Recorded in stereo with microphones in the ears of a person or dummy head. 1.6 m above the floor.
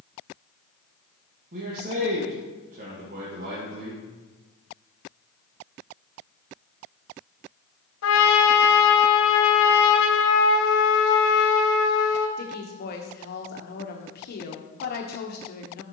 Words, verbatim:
We are saved, shouted the boy delightedly. Dickie's voice held a note of appeal, but I chose to ignore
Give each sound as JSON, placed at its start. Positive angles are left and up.
{"t": 1.5, "sound": "a man speaking", "side_deg": -60, "distance_m": 1.8}
{"t": 8.0, "sound": "a trumpet", "side_deg": 80, "distance_m": 1.4}
{"t": 12.4, "sound": "a woman speaking", "side_deg": 55, "distance_m": 1.2}